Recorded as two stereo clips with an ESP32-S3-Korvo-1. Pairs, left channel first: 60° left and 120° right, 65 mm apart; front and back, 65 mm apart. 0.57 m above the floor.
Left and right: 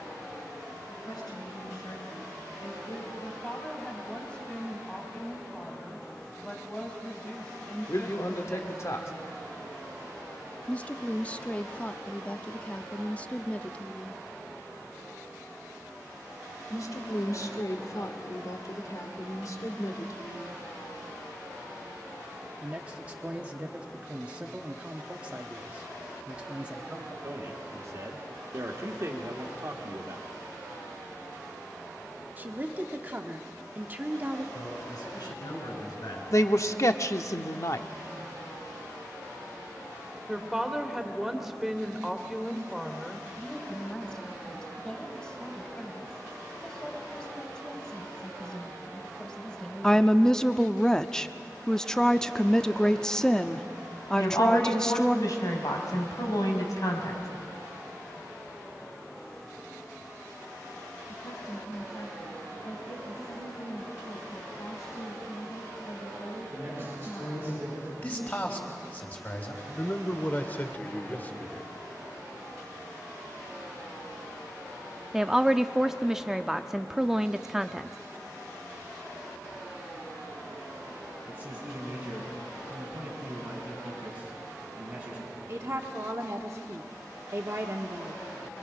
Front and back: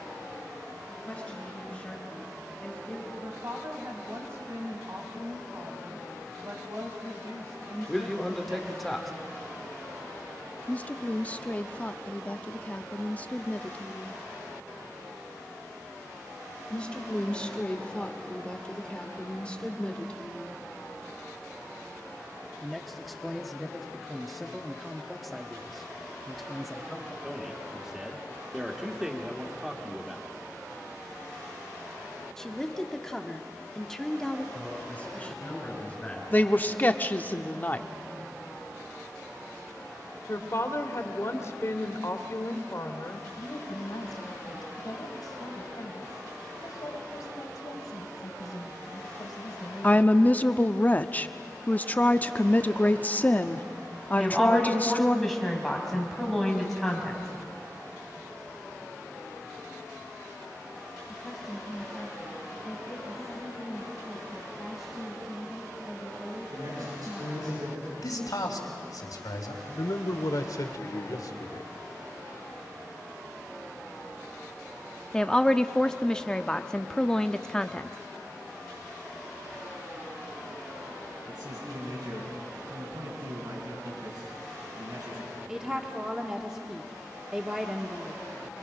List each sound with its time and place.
0.9 s a woman speaking: 75° left, 7.5 m
3.2 s a woman speaking: 135° left, 3.5 m
7.9 s a man speaking: 90° left, 1.7 m
10.7 s a woman speaking: 25° left, 0.7 m
16.7 s a woman speaking: 70° left, 2 m
22.6 s a man speaking: 85° right, 1.0 m
27.2 s a man speaking: 100° right, 1.4 m
32.4 s a woman speaking: 75° right, 1.4 m
34.5 s a man speaking: 75° left, 7.5 m
36.3 s a man speaking: 55° left, 1.0 m
40.3 s a woman speaking: 35° right, 1.8 m
43.4 s a woman speaking: 15° right, 3 m
49.8 s a woman speaking: 10° right, 0.6 m
54.2 s a woman speaking: 90° left, 4 m
61.1 s a woman speaking: 95° left, 3.5 m
66.5 s a man speaking: 175° right, 9.5 m
68.0 s a man speaking: 5° right, 3.5 m
69.8 s a man speaking: straight ahead, 1.6 m
75.1 s a woman speaking: 50° right, 0.6 m
81.2 s a man speaking: 175° left, 4.5 m
85.5 s a woman speaking: 110° right, 1.2 m